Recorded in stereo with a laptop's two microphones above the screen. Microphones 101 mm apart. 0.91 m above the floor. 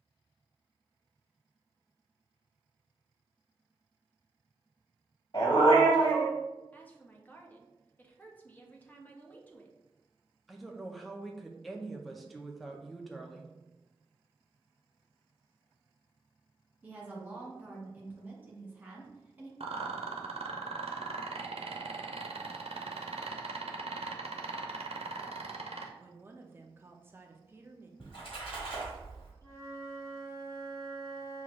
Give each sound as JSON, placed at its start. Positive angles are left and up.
{"t": 5.3, "sound": "a dog barking", "side_deg": 45, "distance_m": 1.1}
{"t": 6.7, "sound": "a woman speaking", "side_deg": 15, "distance_m": 0.9}
{"t": 10.5, "sound": "a woman speaking", "side_deg": 0, "distance_m": 0.6}
{"t": 16.8, "sound": "a woman speaking", "side_deg": -15, "distance_m": 1.0}
{"t": 19.6, "sound": "a rattle", "side_deg": -85, "distance_m": 0.7}
{"t": 26.0, "sound": "a woman speaking", "side_deg": -20, "distance_m": 0.6}
{"t": 28.0, "sound": "a splash", "side_deg": 65, "distance_m": 1.6}
{"t": 29.4, "sound": "a flute", "side_deg": 30, "distance_m": 0.8}